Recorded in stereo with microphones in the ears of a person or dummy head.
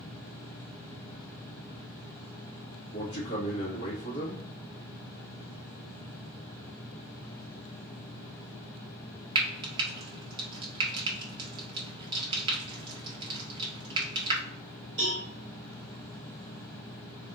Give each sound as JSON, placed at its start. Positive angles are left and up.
{"t": 2.9, "sound": "a man speaking", "side_deg": 40, "distance_m": 1.7}
{"t": 9.3, "sound": "frying", "side_deg": -30, "distance_m": 1.2}
{"t": 15.0, "sound": "a cowbell", "side_deg": -25, "distance_m": 1.4}